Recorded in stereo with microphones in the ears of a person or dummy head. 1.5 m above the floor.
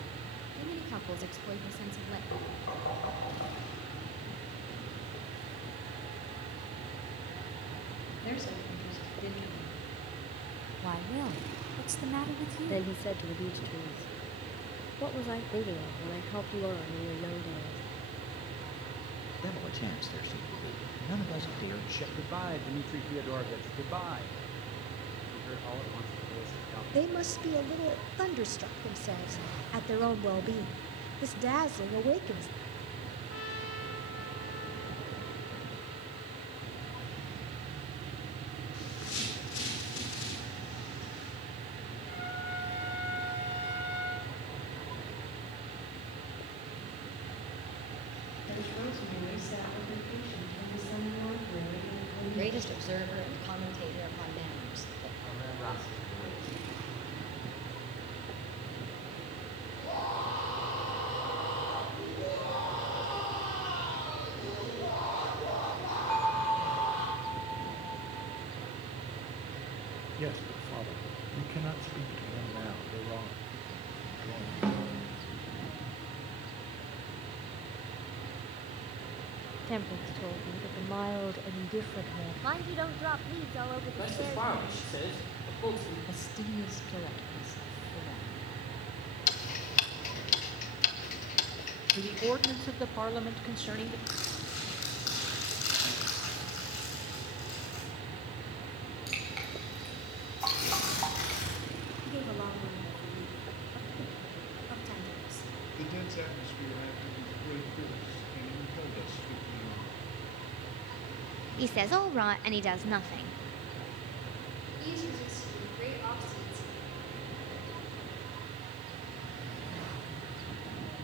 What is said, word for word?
Too many couples exploit the sense of letting. There's something just digital. Why, Will? What's the matter with you? Then he said to the beech trees, "What was I thinking of when I helped Lauren in your young days?" Devil a chance there seemed to be. None of us dared check. Goodbye, Dmitri Fyodorovich. Goodbye. We heard all at once the voice of Cal. They must be a little thunderstruck themselves at their own well-being. This dazzling awakens them. Greatest observer and commentator upon manners. Yes, but Father, you cannot speak to them now. They're wrong. Wrong. Temperance told me that the mild and indifferent man. Mind you don't drop leaves all over the stairs. That's the farm, she says. The folks in the fastidious directness for them. To the ordinance of the Parliament concerning the... He gave a long one of of tenderness. The dense atmosphere acted with great force and impelled us swiftly on. He says all right and he does nothing. He's resisted with great obstinacy.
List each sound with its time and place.
0.6 s a woman speaking: 50° right (ahead or behind), 1.8 m
2.3 s knocking: 60° left (ahead or behind), 6 m
8.2 s a woman speaking: 50° left (ahead or behind), 3.5 m
10.8 s a woman speaking: 50° right (ahead or behind), 1.0 m
12.7 s a woman speaking: 15° left (ahead or behind), 0.6 m
19.4 s a man speaking: 20° left (ahead or behind), 1.8 m
22.2 s a man speaking: 15° right (ahead or behind), 1.1 m
26.9 s a woman speaking: 70° right (ahead or behind), 1.0 m
33.3 s a trumpet: 75° left (ahead or behind), 3.5 m
38.7 s a bird: 70° left (ahead or behind), 6 m
42.1 s a trumpet: 45° left (ahead or behind), 8.5 m
48.5 s a woman speaking: 45° left (ahead or behind), 7.5 m
52.2 s a woman speaking: 40° right (ahead or behind), 3 m
55.2 s a man speaking: 5° left (ahead or behind), 7 m
59.8 s a scream: 35° left (ahead or behind), 9.5 m
66.1 s a bell: 5° left (ahead or behind), 1.2 m
70.2 s a man speaking: 15° right (ahead or behind), 1.6 m
74.6 s a snare drum: 10° right (ahead or behind), 2.5 m
79.7 s a woman speaking: centre (ahead or behind), 0.7 m
82.4 s a woman speaking: 20° right (ahead or behind), 0.6 m
84.0 s a man speaking: 20° left (ahead or behind), 4.5 m
86.1 s a woman speaking: 20° left (ahead or behind), 2 m
89.3 s ticking: 45° left (ahead or behind), 1.2 m
92.0 s a man speaking: 5° right (ahead or behind), 1.3 m
94.1 s crushing: 80° left, 9.5 m
99.1 s dripping: centre (ahead or behind), 5.5 m
100.4 s tearing paper: 50° left (ahead or behind), 3 m
102.0 s a woman speaking: 45° right (ahead or behind), 3.5 m
105.8 s a man speaking: 40° left (ahead or behind), 3 m
111.6 s a woman speaking: 55° right (ahead or behind), 0.6 m
114.8 s a woman speaking: 45° right (ahead or behind), 6.5 m